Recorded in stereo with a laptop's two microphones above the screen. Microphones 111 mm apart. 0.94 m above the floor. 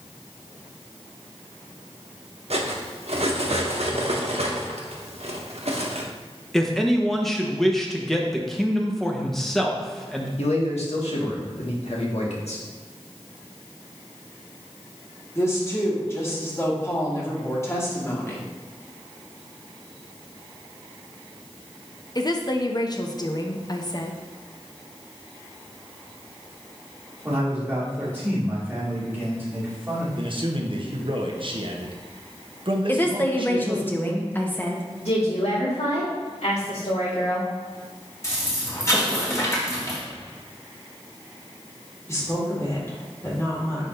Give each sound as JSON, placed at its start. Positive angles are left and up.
{"t": 2.5, "sound": "cutlery clinking", "side_deg": -70, "distance_m": 1.0}
{"t": 6.5, "sound": "a man speaking", "side_deg": 5, "distance_m": 1.1}
{"t": 10.4, "sound": "a man speaking", "side_deg": 70, "distance_m": 1.7}
{"t": 15.3, "sound": "a woman speaking", "side_deg": 25, "distance_m": 2.0}
{"t": 22.1, "sound": "a woman speaking", "side_deg": 40, "distance_m": 0.7}
{"t": 27.2, "sound": "a man speaking", "side_deg": -20, "distance_m": 2.5}
{"t": 30.2, "sound": "a man speaking", "side_deg": -50, "distance_m": 0.9}
{"t": 32.9, "sound": "a woman speaking", "side_deg": 20, "distance_m": 1.1}
{"t": 35.0, "sound": "a woman speaking", "side_deg": 80, "distance_m": 2.0}
{"t": 38.2, "sound": "an explosion", "side_deg": 30, "distance_m": 2.0}
{"t": 42.1, "sound": "a woman speaking", "side_deg": 25, "distance_m": 1.6}